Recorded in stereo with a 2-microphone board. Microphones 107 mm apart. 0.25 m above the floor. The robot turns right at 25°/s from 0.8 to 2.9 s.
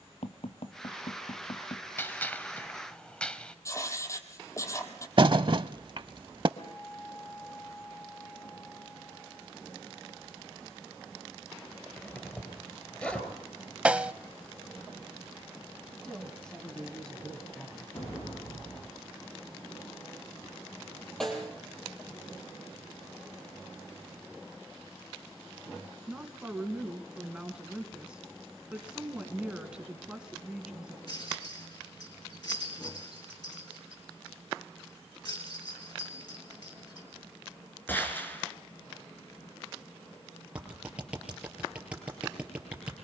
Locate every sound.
0.2 s tapping: 75° left (ahead or behind), 0.9 m
2.0 s a gunshot: 20° left (ahead or behind), 1.0 m; by 3.5 s 10° left (ahead or behind), 1.0 m
3.6 s writing: 30° left (ahead or behind), 1.4 m
5.2 s a thud: 50° right (ahead or behind), 0.5 m
6.6 s a guitar: 70° left (ahead or behind), 9.5 m
11.9 s a zipper: 10° left (ahead or behind), 3.5 m
13.8 s a snare drum: 10° right (ahead or behind), 0.5 m
16.0 s a man speaking: 5° left (ahead or behind), 2.5 m
17.9 s an explosion: 70° left (ahead or behind), 8 m
21.2 s a snare drum: 5° left (ahead or behind), 4.5 m
26.1 s a woman speaking: 10° right (ahead or behind), 3 m
31.1 s a rattle: 45° left (ahead or behind), 4.5 m
37.9 s a gunshot: 20° left (ahead or behind), 3 m
40.5 s a clap: 10° right (ahead or behind), 4.5 m